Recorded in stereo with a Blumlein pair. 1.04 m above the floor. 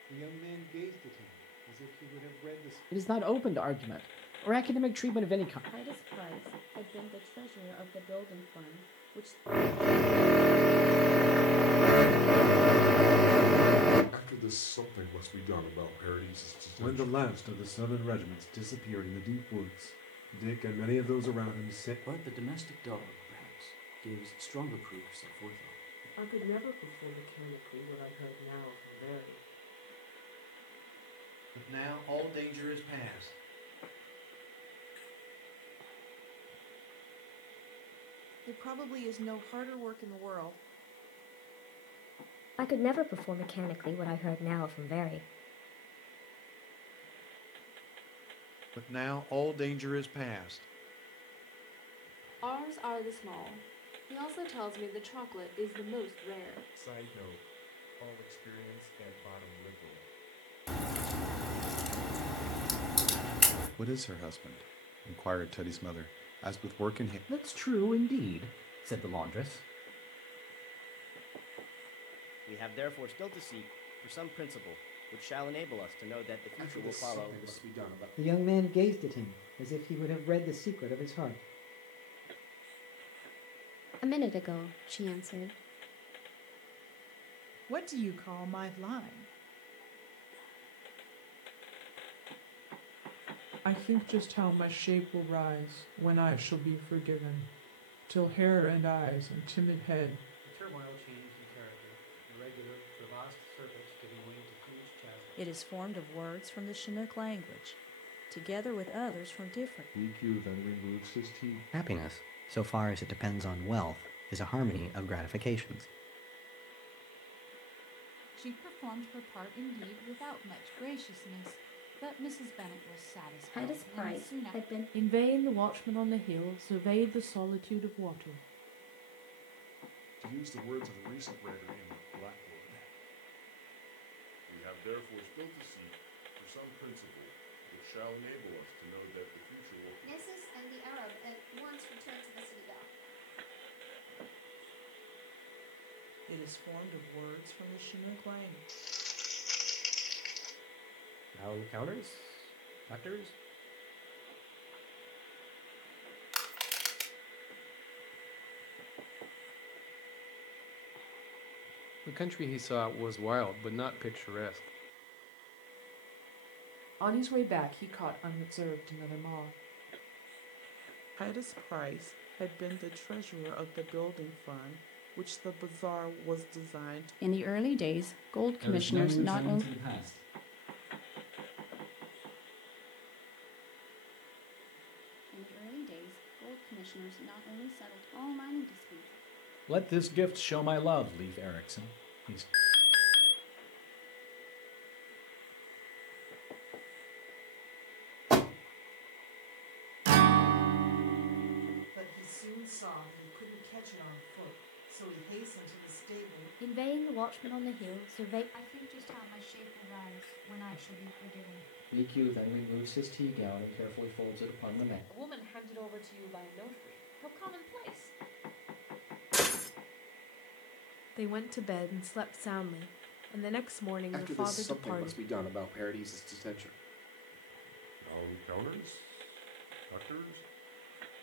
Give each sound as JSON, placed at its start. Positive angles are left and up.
{"t": 0.1, "sound": "a man speaking", "azimuth_deg": -35, "distance_m": 1.7}
{"t": 2.9, "sound": "a man speaking", "azimuth_deg": 5, "distance_m": 0.6}
{"t": 5.7, "sound": "a woman speaking", "azimuth_deg": -15, "distance_m": 1.0}
{"t": 9.5, "sound": "a drill", "azimuth_deg": -15, "distance_m": 1.7}
{"t": 14.1, "sound": "a man speaking", "azimuth_deg": 65, "distance_m": 1.3}
{"t": 16.8, "sound": "a man speaking", "azimuth_deg": 30, "distance_m": 1.0}
{"t": 22.0, "sound": "a man speaking", "azimuth_deg": -25, "distance_m": 1.7}
{"t": 26.2, "sound": "a woman speaking", "azimuth_deg": 70, "distance_m": 1.0}
{"t": 31.6, "sound": "a man speaking", "azimuth_deg": -65, "distance_m": 2.5}
{"t": 38.5, "sound": "a woman speaking", "azimuth_deg": -45, "distance_m": 0.9}
{"t": 42.6, "sound": "a woman speaking", "azimuth_deg": 35, "distance_m": 0.6}
{"t": 48.8, "sound": "a man speaking", "azimuth_deg": 0, "distance_m": 0.8}
{"t": 52.4, "sound": "a woman speaking", "azimuth_deg": 5, "distance_m": 2.0}
{"t": 56.8, "sound": "a man speaking", "azimuth_deg": 50, "distance_m": 1.5}
{"t": 60.7, "sound": "a crack", "azimuth_deg": 0, "distance_m": 2.0}
{"t": 63.8, "sound": "a man speaking", "azimuth_deg": -10, "distance_m": 0.8}
{"t": 67.3, "sound": "a man speaking", "azimuth_deg": -5, "distance_m": 0.9}
{"t": 72.5, "sound": "a man speaking", "azimuth_deg": 40, "distance_m": 0.7}
{"t": 76.6, "sound": "a man speaking", "azimuth_deg": -55, "distance_m": 1.7}
{"t": 78.2, "sound": "a man speaking", "azimuth_deg": 40, "distance_m": 0.9}
{"t": 84.0, "sound": "a woman speaking", "azimuth_deg": 25, "distance_m": 0.9}
{"t": 87.7, "sound": "a woman speaking", "azimuth_deg": -30, "distance_m": 0.8}
{"t": 93.7, "sound": "a woman speaking", "azimuth_deg": -60, "distance_m": 0.6}
{"t": 100.5, "sound": "a man speaking", "azimuth_deg": -55, "distance_m": 1.9}
{"t": 105.4, "sound": "a woman speaking", "azimuth_deg": 10, "distance_m": 0.6}
{"t": 109.9, "sound": "a man speaking", "azimuth_deg": 55, "distance_m": 0.8}
{"t": 111.7, "sound": "a man speaking", "azimuth_deg": -5, "distance_m": 0.6}
{"t": 118.4, "sound": "a woman speaking", "azimuth_deg": -10, "distance_m": 1.4}
{"t": 123.5, "sound": "a woman speaking", "azimuth_deg": 25, "distance_m": 1.3}
{"t": 124.9, "sound": "a woman speaking", "azimuth_deg": -55, "distance_m": 0.6}
{"t": 130.2, "sound": "a man speaking", "azimuth_deg": -45, "distance_m": 1.3}
{"t": 134.5, "sound": "a man speaking", "azimuth_deg": -65, "distance_m": 1.1}
{"t": 140.0, "sound": "a woman speaking", "azimuth_deg": -55, "distance_m": 1.7}
{"t": 146.3, "sound": "a woman speaking", "azimuth_deg": -65, "distance_m": 0.8}
{"t": 148.7, "sound": "crumpling", "azimuth_deg": 10, "distance_m": 1.9}
{"t": 151.3, "sound": "a man speaking", "azimuth_deg": -30, "distance_m": 0.9}
{"t": 156.3, "sound": "crushing", "azimuth_deg": -10, "distance_m": 1.8}
{"t": 162.1, "sound": "a man speaking", "azimuth_deg": 20, "distance_m": 0.7}
{"t": 167.0, "sound": "a woman speaking", "azimuth_deg": -55, "distance_m": 1.0}
{"t": 171.2, "sound": "a woman speaking", "azimuth_deg": -40, "distance_m": 0.7}
{"t": 177.2, "sound": "a woman speaking", "azimuth_deg": 20, "distance_m": 0.8}
{"t": 178.6, "sound": "a man speaking", "azimuth_deg": -50, "distance_m": 2.0}
{"t": 185.3, "sound": "a woman speaking", "azimuth_deg": 10, "distance_m": 1.7}
{"t": 189.7, "sound": "a man speaking", "azimuth_deg": 35, "distance_m": 0.9}
{"t": 192.5, "sound": "an alarm", "azimuth_deg": 55, "distance_m": 0.8}
{"t": 198.3, "sound": "a door slam", "azimuth_deg": -25, "distance_m": 1.6}
{"t": 200.1, "sound": "a guitar", "azimuth_deg": -55, "distance_m": 0.5}
{"t": 201.9, "sound": "a woman speaking", "azimuth_deg": -70, "distance_m": 2.5}
{"t": 206.6, "sound": "a woman speaking", "azimuth_deg": 45, "distance_m": 1.1}
{"t": 208.5, "sound": "a woman speaking", "azimuth_deg": 10, "distance_m": 2.5}
{"t": 211.9, "sound": "a man speaking", "azimuth_deg": 70, "distance_m": 1.0}
{"t": 215.1, "sound": "a woman speaking", "azimuth_deg": 0, "distance_m": 2.0}
{"t": 219.3, "sound": "a gunshot", "azimuth_deg": -5, "distance_m": 1.6}
{"t": 221.2, "sound": "a woman speaking", "azimuth_deg": 35, "distance_m": 0.8}
{"t": 224.1, "sound": "a man speaking", "azimuth_deg": 0, "distance_m": 1.8}
{"t": 228.0, "sound": "a man speaking", "azimuth_deg": -65, "distance_m": 0.8}